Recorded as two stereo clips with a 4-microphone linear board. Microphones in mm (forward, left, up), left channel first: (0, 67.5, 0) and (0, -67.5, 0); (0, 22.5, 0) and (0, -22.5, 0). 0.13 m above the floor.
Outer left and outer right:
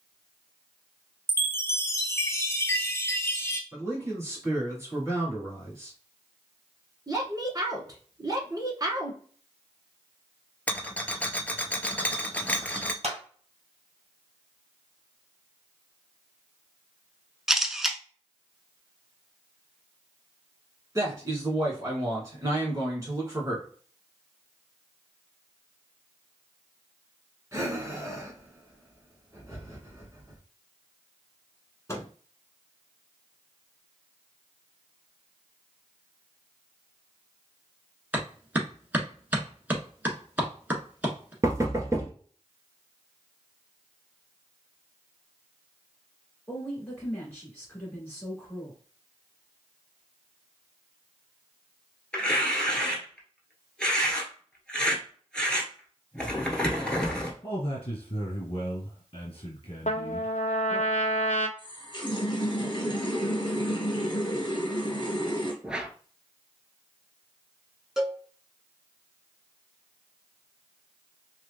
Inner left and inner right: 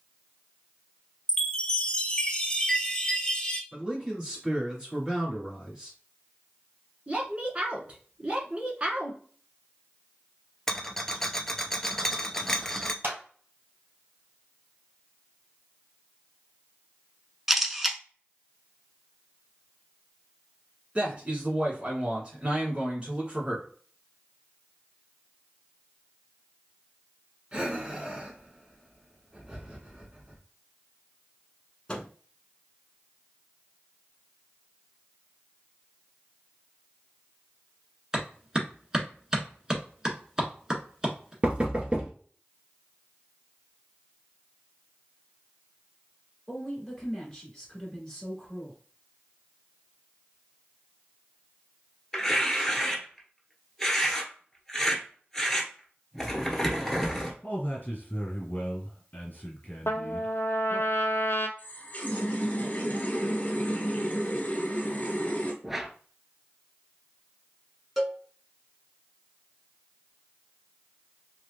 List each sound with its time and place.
1.3 s a chime: 20° left (ahead or behind), 0.7 m
3.7 s a man speaking: 20° right (ahead or behind), 2.5 m
7.1 s a woman speaking: 30° right (ahead or behind), 1.2 m
10.7 s a rattle: 10° left (ahead or behind), 0.5 m
13.0 s a clap: 55° right (ahead or behind), 2 m
17.5 s a camera shutter: 5° right (ahead or behind), 0.6 m
20.9 s a man speaking: 25° right (ahead or behind), 1.5 m
27.5 s breathing: 25° right (ahead or behind), 1.2 m
31.9 s a microwave: 25° left (ahead or behind), 1.0 m
38.1 s a clap: 15° right (ahead or behind), 1.5 m
41.4 s knocking: 25° right (ahead or behind), 1.1 m
46.5 s a woman speaking: 10° left (ahead or behind), 1.8 m
52.1 s tearing paper: 5° left (ahead or behind), 1.1 m
57.4 s a man speaking: 45° left (ahead or behind), 2.0 m
59.9 s a trumpet: 75° left (ahead or behind), 0.7 m
61.6 s a running tap: 35° left (ahead or behind), 1.3 m
65.6 s a whoosh: 5° right (ahead or behind), 0.5 m
68.0 s a cowbell: 5° right (ahead or behind), 1.2 m